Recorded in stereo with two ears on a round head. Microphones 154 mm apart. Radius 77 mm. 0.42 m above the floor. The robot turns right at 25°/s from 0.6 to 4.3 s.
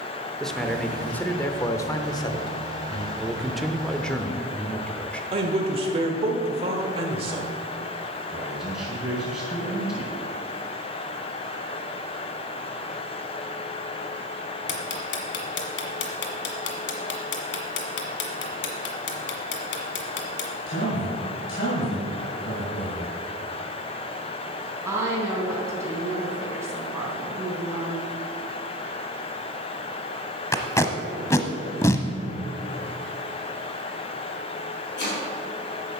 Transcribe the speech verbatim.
This matter may be considered, therefore, as finally settled. I will continue my journey in that direction. I am going to spare both the father and the son. Why didn't she raise us to empty? Tell me, tell me, I know what to do when the face of heart will know.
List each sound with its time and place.
0.4 s a man speaking: 5° left, 0.9 m; by 3.0 s 65° left, 0.9 m
3.1 s a man speaking: 5° right (ahead or behind), 0.9 m; by 5.2 s 5° left (ahead or behind), 0.9 m
5.3 s a man speaking: 35° right (ahead or behind), 1.2 m
8.3 s a man speaking: 5° right (ahead or behind), 4.5 m
14.7 s ticking: 70° left (ahead or behind), 1.5 m
20.7 s a man speaking: 60° left (ahead or behind), 2.5 m
24.9 s a woman speaking: 15° right (ahead or behind), 3.5 m
30.5 s tape being pulled: 15° left (ahead or behind), 0.8 m
35.0 s chopping: 70° left (ahead or behind), 4.5 m